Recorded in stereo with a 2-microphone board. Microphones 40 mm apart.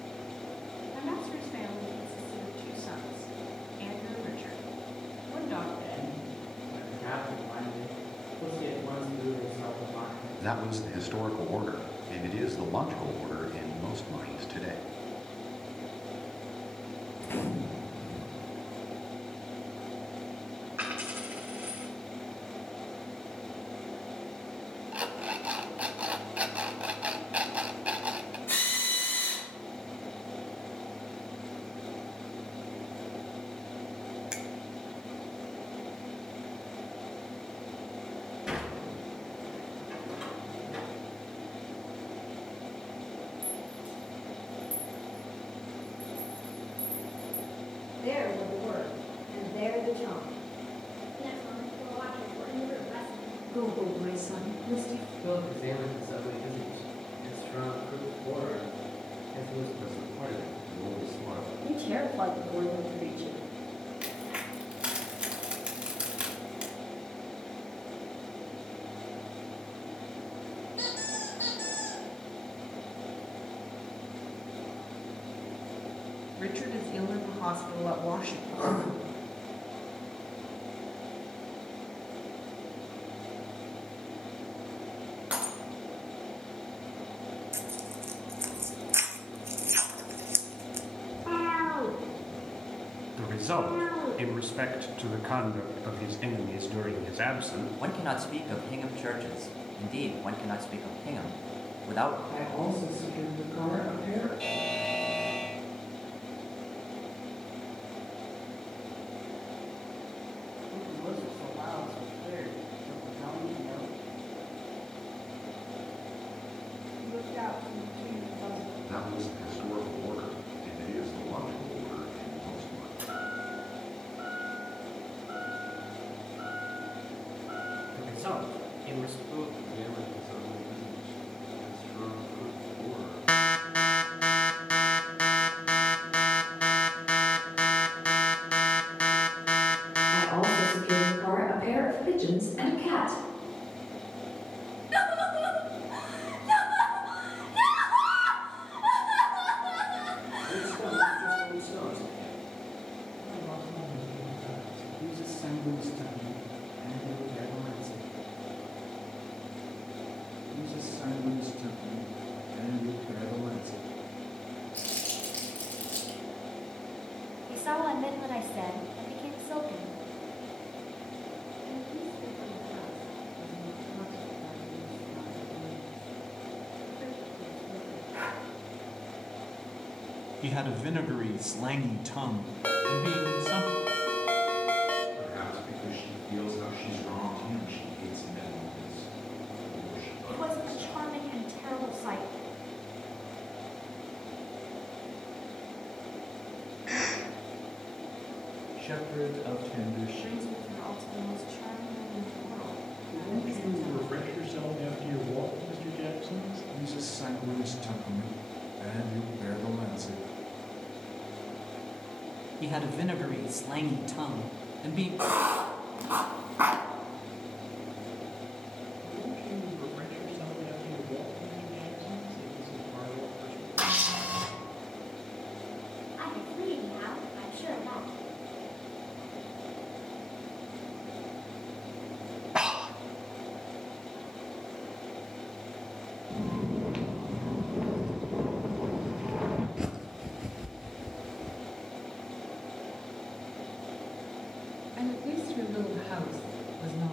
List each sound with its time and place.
0.9 s a woman speaking: 35° left (ahead or behind), 1.7 m
5.8 s a man speaking: 75° left (ahead or behind), 4 m
10.4 s a man speaking: 5° left (ahead or behind), 1.2 m
17.2 s a gunshot: 70° left (ahead or behind), 0.6 m
20.8 s a dropped coin: 70° right (ahead or behind), 4.5 m
24.9 s an alarm clock: 35° right (ahead or behind), 0.7 m
28.5 s a drill: 70° left (ahead or behind), 5 m
34.3 s a finger snap: 20° right (ahead or behind), 0.9 m
38.5 s a sliding door: 15° right (ahead or behind), 3.5 m
43.4 s a rattle: 40° right (ahead or behind), 1.5 m
48.0 s a woman speaking: 60° left (ahead or behind), 4 m
51.2 s a woman speaking: 5° left (ahead or behind), 2.5 m
53.5 s a woman speaking: 60° right (ahead or behind), 3 m
55.2 s a man speaking: 70° left (ahead or behind), 3.5 m
59.8 s a man speaking: 35° right (ahead or behind), 1.4 m
61.6 s a woman speaking: 50° right (ahead or behind), 4.5 m
64.0 s a crack: 30° right (ahead or behind), 2.5 m
70.8 s a squeak: 75° left (ahead or behind), 4 m
76.4 s a woman speaking: 30° left (ahead or behind), 1.2 m
78.5 s writing: 65° left (ahead or behind), 4.5 m
85.3 s breaking glass: 30° right (ahead or behind), 1.8 m
87.5 s tearing paper: 85° right, 0.7 m
91.1 s a cat meowing: 10° left (ahead or behind), 2 m
93.2 s a man speaking: 35° right (ahead or behind), 1.2 m
97.8 s a man speaking: 15° left (ahead or behind), 1.1 m
102.3 s a woman speaking: 75° left (ahead or behind), 4 m
104.4 s a buzzer: 10° left (ahead or behind), 1.2 m
110.7 s a man speaking: 30° right (ahead or behind), 1.1 m
117.0 s a woman speaking: 55° right (ahead or behind), 3.5 m
118.8 s a man speaking: 15° left (ahead or behind), 2.5 m
123.0 s a chime: 55° right (ahead or behind), 4 m
128.0 s a man speaking: 40° right (ahead or behind), 1.9 m
129.3 s a man speaking: 25° left (ahead or behind), 1.7 m
133.3 s an alarm: 30° left (ahead or behind), 0.9 m
140.1 s a woman speaking: 70° left (ahead or behind), 4 m
144.9 s a scream: 10° left (ahead or behind), 1.4 m
150.4 s a man speaking: 80° left, 5 m
153.2 s a man speaking: 35° left (ahead or behind), 2.5 m
155.0 s a man speaking: 40° left (ahead or behind), 2.5 m
160.5 s a man speaking: 60° right (ahead or behind), 4.5 m
164.7 s crumpling: 65° left (ahead or behind), 3.5 m
167.5 s a woman speaking: 35° right (ahead or behind), 1.3 m
171.6 s a woman speaking: 65° left (ahead or behind), 4 m
178.1 s breathing: 65° right (ahead or behind), 5 m
180.4 s a man speaking: 20° right (ahead or behind), 1.0 m
182.6 s a ringtone: 45° left (ahead or behind), 0.9 m
185.2 s a man speaking: 65° left (ahead or behind), 4 m
190.3 s a woman speaking: 50° right (ahead or behind), 2.5 m
196.9 s a cough: centre (ahead or behind), 2.5 m
198.8 s a man speaking: 15° left (ahead or behind), 1.5 m
200.1 s a woman speaking: 15° left (ahead or behind), 1.8 m
203.1 s a man speaking: 5° right (ahead or behind), 1.8 m
206.7 s a man speaking: centre (ahead or behind), 1.6 m
212.6 s a man speaking: 5° right (ahead or behind), 1.0 m
215.2 s writing: 60° right (ahead or behind), 1.1 m
219.0 s a man speaking: 55° right (ahead or behind), 2.5 m
223.8 s a camera shutter: 75° right (ahead or behind), 3.5 m
226.2 s a woman speaking: 55° left (ahead or behind), 4 m
232.6 s breathing: 20° right (ahead or behind), 0.5 m
236.3 s snoring: 20° right (ahead or behind), 1.3 m
239.8 s a bird: 15° right (ahead or behind), 0.9 m
245.0 s a woman speaking: 30° right (ahead or behind), 1.8 m